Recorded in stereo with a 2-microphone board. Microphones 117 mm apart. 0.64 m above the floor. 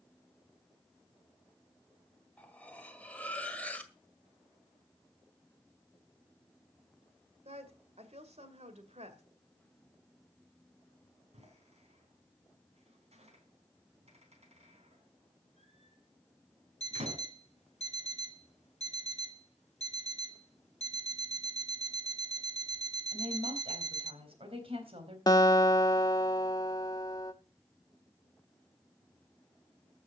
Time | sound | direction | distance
2.4 | cutlery clinking | 10° left (ahead or behind) | 1.5 m
7.5 | a woman speaking | 65° right (ahead or behind) | 2 m
11.3 | a door slam | 65° right (ahead or behind) | 3.5 m
16.8 | an alarm clock | 70° left (ahead or behind) | 1.2 m
23.1 | a woman speaking | 55° right (ahead or behind) | 3.5 m
25.3 | a guitar | 30° left (ahead or behind) | 1.0 m